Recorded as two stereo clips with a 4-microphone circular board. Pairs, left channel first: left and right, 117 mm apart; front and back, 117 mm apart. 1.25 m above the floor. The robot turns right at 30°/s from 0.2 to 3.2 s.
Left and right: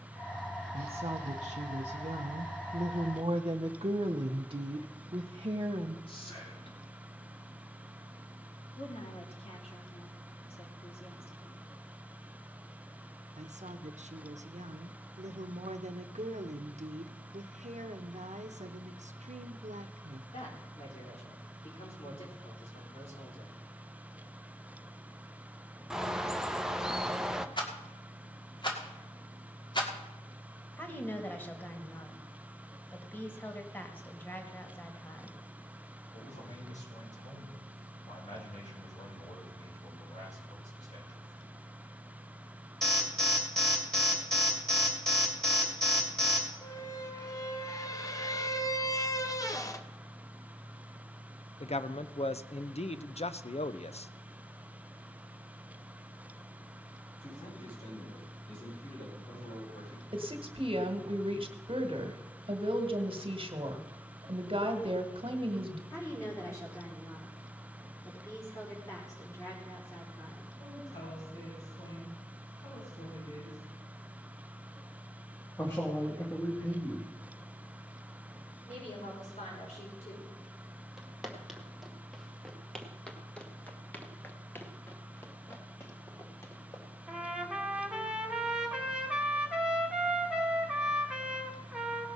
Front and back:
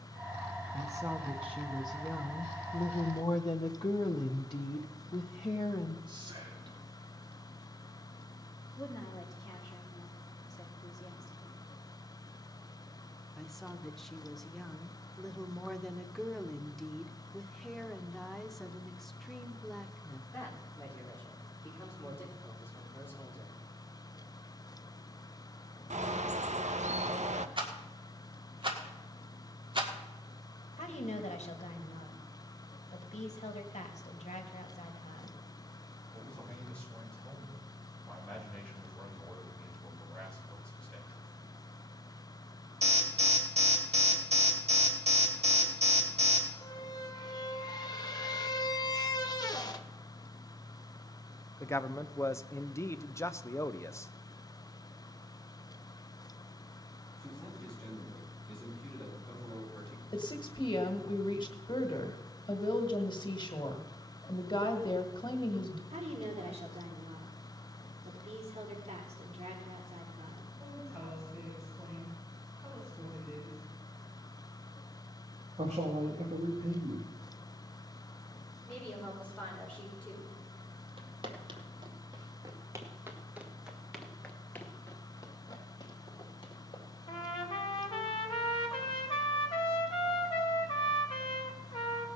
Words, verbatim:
and saw that she was young, little more than a girl indeed, with hair and sweat. "Wouldn't I like to capture him, though?" said enthusiastically. I saw that she was young, little more than a girl indeed, with hair and eyes of an extreme blackness. "That, my dear Rachel, becomes more difficult as one grows older." "How do you know that I shall gun alone?" But the bees held her fast and dragged her outside the hive. "What was the latest one told you? My imagination has run more into a morass of unsuspected." The government was indeed justly odious. To savages generally, does it impede a governmental cartoon? At six p.m. we reached Burdur, a village on the seashore, and the guide there claiming his... "How do you know that I shall dine alone?" But the bees held her fast and dragged her outside the hive. "Oh, tell us," they exclaimed. "Tell us what it is." "How shall I ever repay you?" "Maybe you'll help us find our sheep, too."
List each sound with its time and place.
0.7 s a woman speaking: 120° right, 0.7 m; by 6.0 s 50° right, 0.7 m
6.1 s whispering: 130° left, 2.5 m
8.8 s a woman speaking: 55° left, 2.5 m
13.4 s a woman speaking: 90° right, 0.8 m
20.3 s a man speaking: 70° left, 4 m
25.9 s a bird: 175° right, 0.7 m
27.6 s a rattle: 135° left, 1.7 m
30.8 s a woman speaking: 15° left, 1.6 m
36.1 s a man speaking: 80° left, 5 m
42.8 s an alarm: straight behind, 2.5 m
46.6 s a squeak: 40° left, 0.7 m
51.6 s a man speaking: 65° left, 0.5 m
57.2 s a man speaking: 85° left, 7 m
60.1 s a woman speaking: 50° right, 1.5 m
65.9 s a woman speaking: 155° left, 4.5 m
70.6 s a woman speaking: 90° left, 5 m
75.6 s a man speaking: 160° left, 1.7 m
78.7 s a woman speaking: 80° left, 6 m
81.0 s footsteps: 175° right, 1.9 m; by 86.8 s 25° left, 2 m
87.1 s a trumpet: 5° right, 1.5 m